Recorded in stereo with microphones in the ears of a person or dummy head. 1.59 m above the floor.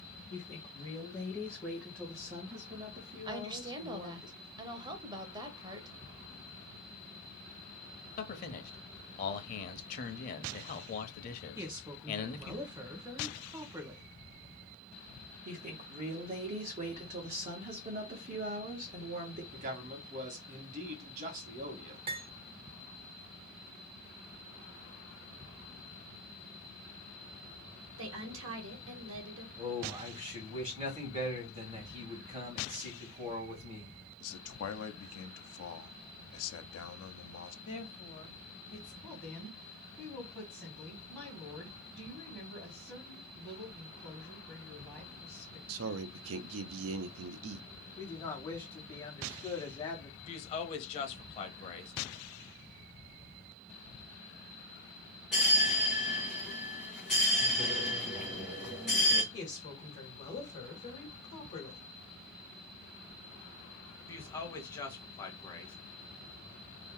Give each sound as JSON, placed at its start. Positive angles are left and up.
{"t": 0.3, "sound": "a woman speaking", "side_deg": 45, "distance_m": 1.1}
{"t": 3.2, "sound": "a woman speaking", "side_deg": -25, "distance_m": 0.7}
{"t": 8.2, "sound": "a man speaking", "side_deg": 45, "distance_m": 0.9}
{"t": 11.6, "sound": "a woman speaking", "side_deg": -15, "distance_m": 0.8}
{"t": 15.4, "sound": "a woman speaking", "side_deg": -35, "distance_m": 1.4}
{"t": 19.5, "sound": "a man speaking", "side_deg": -50, "distance_m": 1.2}
{"t": 22.1, "sound": "cutlery clinking", "side_deg": -30, "distance_m": 1.0}
{"t": 28.0, "sound": "a woman speaking", "side_deg": -75, "distance_m": 1.2}
{"t": 29.6, "sound": "a man speaking", "side_deg": -30, "distance_m": 1.7}
{"t": 34.2, "sound": "a man speaking", "side_deg": 80, "distance_m": 0.7}
{"t": 37.6, "sound": "a woman speaking", "side_deg": 40, "distance_m": 1.5}
{"t": 39.0, "sound": "a woman speaking", "side_deg": 15, "distance_m": 1.6}
{"t": 45.7, "sound": "a man speaking", "side_deg": -75, "distance_m": 0.5}
{"t": 48.0, "sound": "a man speaking", "side_deg": 25, "distance_m": 1.3}
{"t": 50.3, "sound": "a woman speaking", "side_deg": 35, "distance_m": 0.9}
{"t": 55.3, "sound": "a bell", "side_deg": 0, "distance_m": 1.1}
{"t": 59.3, "sound": "a woman speaking", "side_deg": 35, "distance_m": 1.6}
{"t": 64.1, "sound": "a woman speaking", "side_deg": 25, "distance_m": 0.9}